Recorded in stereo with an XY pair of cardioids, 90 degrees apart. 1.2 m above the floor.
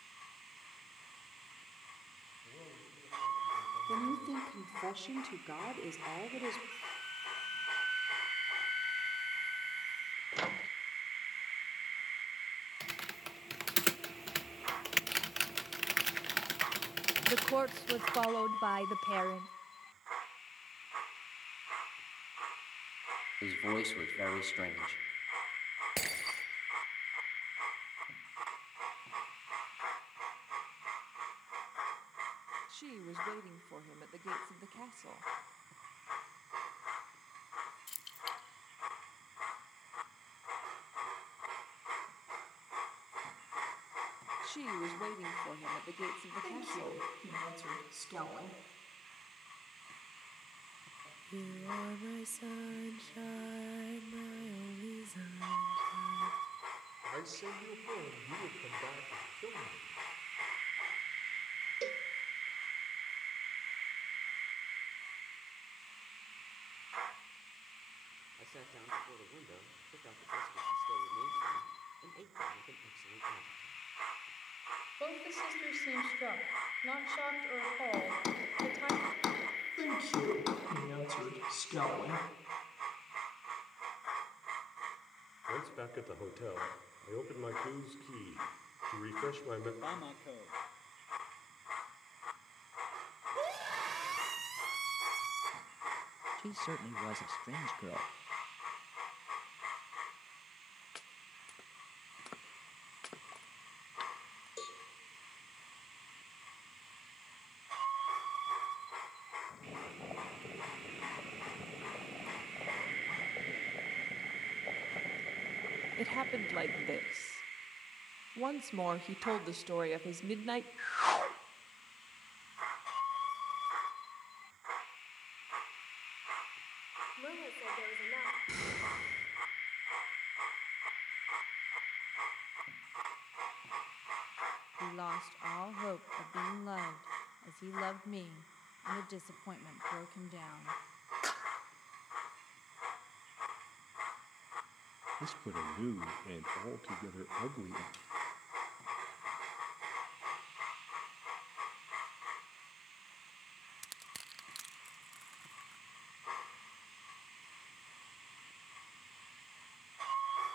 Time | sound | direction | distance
2.4 | a man speaking | 55° left | 6 m
3.9 | a woman speaking | 25° right | 3 m
6.7 | a flute | 40° left | 3.5 m
10.3 | a microwave | 20° right | 0.6 m
12.8 | typing on a keyboard | 5° right | 0.8 m
17.3 | a woman speaking | 35° right | 0.7 m
23.4 | a man speaking | 25° left | 2.5 m
26.0 | breaking glass | 25° right | 6 m
32.7 | a woman speaking | 65° right | 1.4 m
37.9 | keys jangling | 50° left | 3 m
44.4 | a woman speaking | 20° left | 1.7 m
46.4 | a woman speaking | 25° right | 9.5 m
51.0 | singing | 25° right | 1.1 m
57.0 | a man speaking | 50° right | 4.5 m
61.8 | a cowbell | 70° right | 0.9 m
68.4 | a man speaking | 45° right | 3 m
75.0 | a woman speaking | 5° right | 7 m
77.9 | a thud | 60° left | 3.5 m
79.8 | a woman speaking | 55° left | 9.5 m
85.5 | a man speaking | 35° left | 4.5 m
89.8 | a man speaking | 65° left | 1.8 m
93.3 | a scream | 40° right | 4.5 m
96.4 | a man speaking | straight ahead | 0.8 m
101.0 | chopping | 50° left | 1.1 m
104.6 | a cowbell | 45° left | 3.5 m
109.5 | boiling | 40° left | 7 m
116.0 | a woman speaking | 45° right | 1.5 m
120.8 | a whoosh | 25° left | 0.7 m
127.2 | a woman speaking | 50° left | 3.5 m
128.5 | an explosion | 55° right | 9 m
134.8 | a woman speaking | 55° left | 1.1 m
141.2 | a clap | 5° left | 2.0 m
145.2 | a man speaking | 15° right | 1.6 m
147.9 | a snare drum | 35° left | 4.5 m
153.8 | crushing | 20° right | 0.9 m